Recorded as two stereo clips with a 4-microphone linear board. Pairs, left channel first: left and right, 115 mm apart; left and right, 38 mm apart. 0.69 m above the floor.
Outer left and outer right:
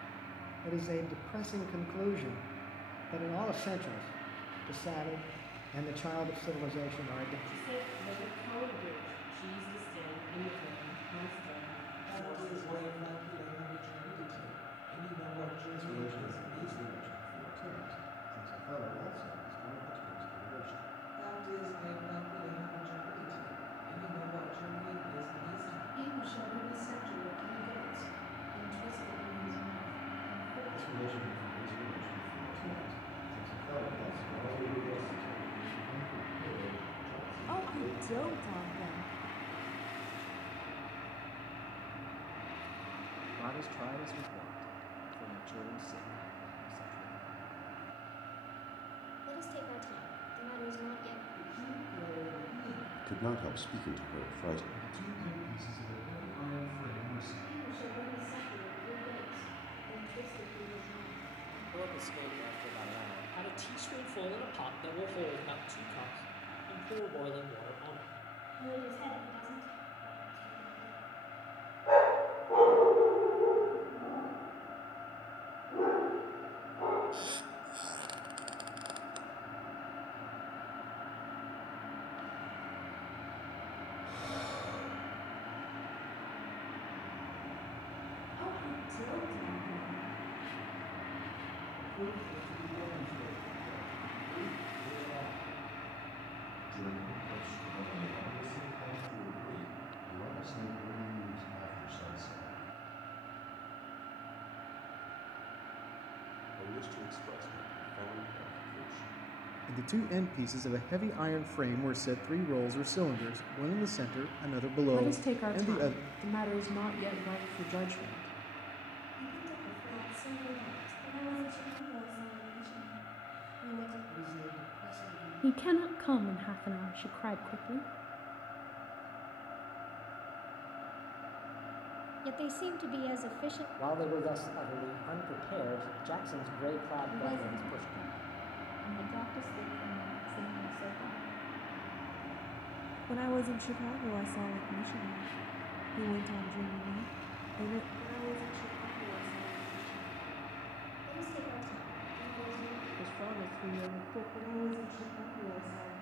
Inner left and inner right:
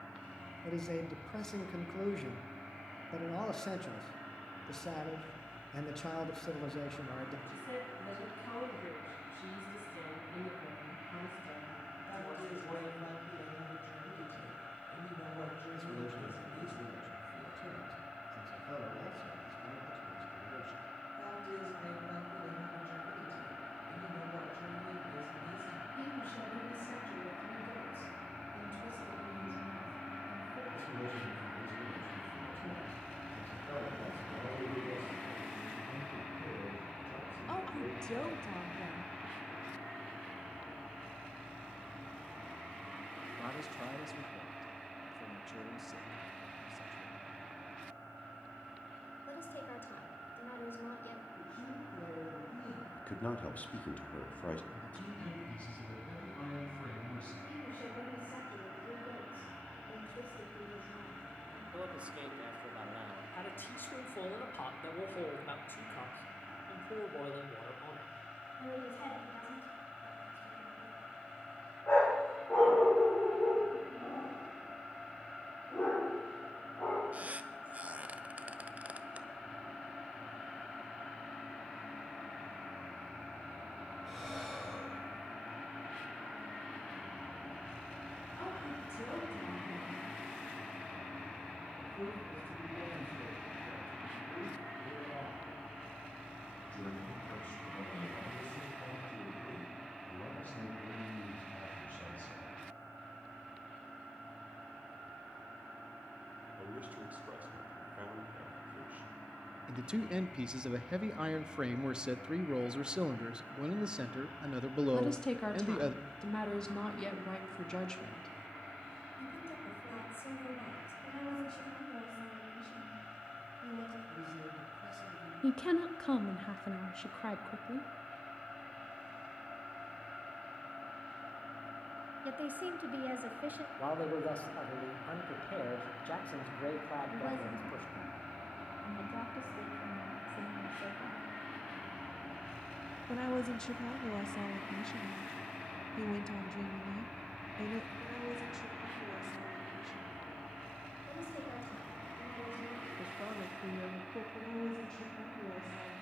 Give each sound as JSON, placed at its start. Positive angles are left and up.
{"t": 0.6, "sound": "a man speaking", "side_deg": 10, "distance_m": 1.1}
{"t": 7.5, "sound": "a woman speaking", "side_deg": 70, "distance_m": 7.5}
{"t": 12.1, "sound": "a woman speaking", "side_deg": 80, "distance_m": 4.0}
{"t": 15.7, "sound": "a man speaking", "side_deg": 5, "distance_m": 7.0}
{"t": 21.2, "sound": "a woman speaking", "side_deg": 60, "distance_m": 9.5}
{"t": 25.9, "sound": "a woman speaking", "side_deg": 55, "distance_m": 7.5}
{"t": 30.7, "sound": "a man speaking", "side_deg": 65, "distance_m": 8.5}
{"t": 34.3, "sound": "a man speaking", "side_deg": 85, "distance_m": 7.0}
{"t": 37.5, "sound": "a woman speaking", "side_deg": 20, "distance_m": 1.0}
{"t": 43.4, "sound": "a man speaking", "side_deg": -10, "distance_m": 1.0}
{"t": 49.3, "sound": "a woman speaking", "side_deg": 65, "distance_m": 2.5}
{"t": 51.4, "sound": "a woman speaking", "side_deg": 40, "distance_m": 7.0}
{"t": 53.0, "sound": "a man speaking", "side_deg": 40, "distance_m": 1.4}
{"t": 54.7, "sound": "a man speaking", "side_deg": 40, "distance_m": 6.0}
{"t": 57.4, "sound": "a woman speaking", "side_deg": 65, "distance_m": 3.0}
{"t": 61.7, "sound": "a man speaking", "side_deg": -30, "distance_m": 1.2}
{"t": 63.3, "sound": "a man speaking", "side_deg": 65, "distance_m": 1.8}
{"t": 68.6, "sound": "a woman speaking", "side_deg": 80, "distance_m": 4.5}
{"t": 71.9, "sound": "a dog barking", "side_deg": 60, "distance_m": 7.5}
{"t": 77.1, "sound": "a squeak", "side_deg": -45, "distance_m": 0.6}
{"t": 84.0, "sound": "breathing", "side_deg": 5, "distance_m": 7.5}
{"t": 88.4, "sound": "a woman speaking", "side_deg": 85, "distance_m": 8.0}
{"t": 91.8, "sound": "a man speaking", "side_deg": 55, "distance_m": 7.5}
{"t": 96.7, "sound": "a man speaking", "side_deg": 50, "distance_m": 8.0}
{"t": 100.1, "sound": "a man speaking", "side_deg": 50, "distance_m": 4.0}
{"t": 106.6, "sound": "a man speaking", "side_deg": -40, "distance_m": 3.0}
{"t": 109.7, "sound": "a man speaking", "side_deg": -25, "distance_m": 0.6}
{"t": 114.9, "sound": "a woman speaking", "side_deg": 20, "distance_m": 1.2}
{"t": 119.2, "sound": "a woman speaking", "side_deg": 80, "distance_m": 4.0}
{"t": 121.0, "sound": "a woman speaking", "side_deg": 20, "distance_m": 4.0}
{"t": 124.1, "sound": "a man speaking", "side_deg": -5, "distance_m": 5.5}
{"t": 125.4, "sound": "a woman speaking", "side_deg": 15, "distance_m": 0.7}
{"t": 132.2, "sound": "a woman speaking", "side_deg": -50, "distance_m": 1.0}
{"t": 133.8, "sound": "a man speaking", "side_deg": 40, "distance_m": 1.3}
{"t": 137.1, "sound": "a woman speaking", "side_deg": 50, "distance_m": 1.2}
{"t": 143.1, "sound": "a woman speaking", "side_deg": 20, "distance_m": 0.7}
{"t": 148.0, "sound": "a woman speaking", "side_deg": -15, "distance_m": 2.0}
{"t": 151.1, "sound": "a woman speaking", "side_deg": 75, "distance_m": 3.0}
{"t": 153.0, "sound": "a woman speaking", "side_deg": -35, "distance_m": 0.9}
{"t": 154.3, "sound": "a woman speaking", "side_deg": 20, "distance_m": 2.0}